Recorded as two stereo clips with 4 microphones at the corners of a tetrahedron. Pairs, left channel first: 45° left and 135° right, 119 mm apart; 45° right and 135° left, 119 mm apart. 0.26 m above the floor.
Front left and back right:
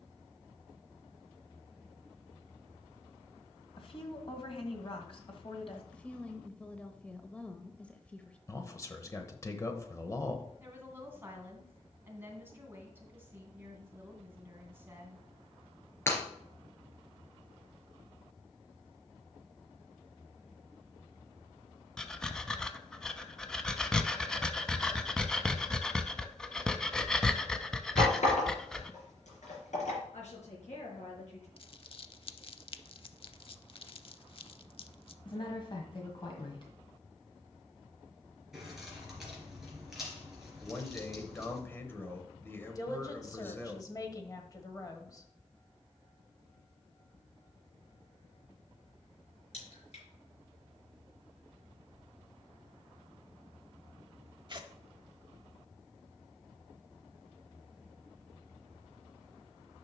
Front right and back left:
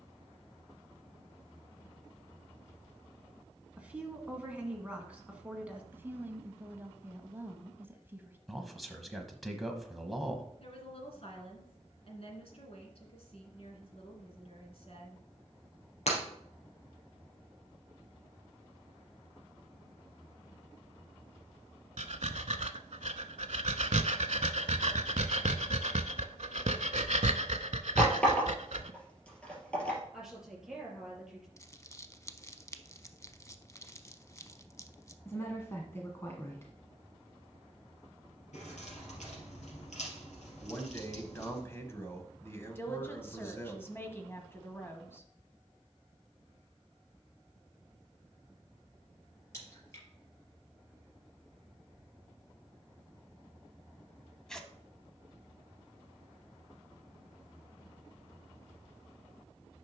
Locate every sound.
3.8 s a woman speaking: 60° left, 1.7 m
5.9 s a woman speaking: 105° left, 0.9 m
8.5 s a man speaking: 45° left, 1.0 m
10.6 s a woman speaking: 65° right, 2.5 m
16.1 s breaking glass: 25° right, 3 m
22.0 s breathing: 130° left, 0.6 m
28.0 s a running tap: 35° left, 3.5 m
30.1 s a woman speaking: 50° left, 5 m
31.6 s crumpling: 15° left, 0.5 m
35.2 s a woman speaking: 15° left, 1.6 m
38.5 s keys jangling: 50° right, 3 m
40.6 s a man speaking: 5° right, 1.2 m
42.8 s a woman speaking: 10° left, 1.4 m
49.5 s a crack: 20° left, 5 m
54.5 s tearing paper: 130° right, 1.0 m